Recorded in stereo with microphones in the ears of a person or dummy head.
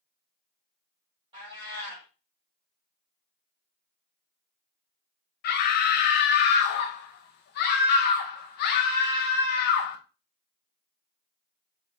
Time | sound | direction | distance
1.3 | a cat meowing | 25° right (ahead or behind) | 1.4 m
5.4 | a scream | 50° left (ahead or behind) | 0.5 m